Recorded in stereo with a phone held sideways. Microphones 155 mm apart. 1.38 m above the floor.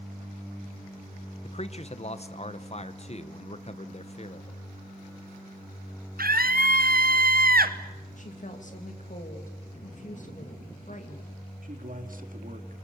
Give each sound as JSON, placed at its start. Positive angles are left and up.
{"t": 1.4, "sound": "a man speaking", "side_deg": 45, "distance_m": 0.9}
{"t": 6.2, "sound": "a scream", "side_deg": -75, "distance_m": 1.1}
{"t": 8.2, "sound": "a woman speaking", "side_deg": 55, "distance_m": 2.0}
{"t": 11.6, "sound": "a man speaking", "side_deg": -60, "distance_m": 2.5}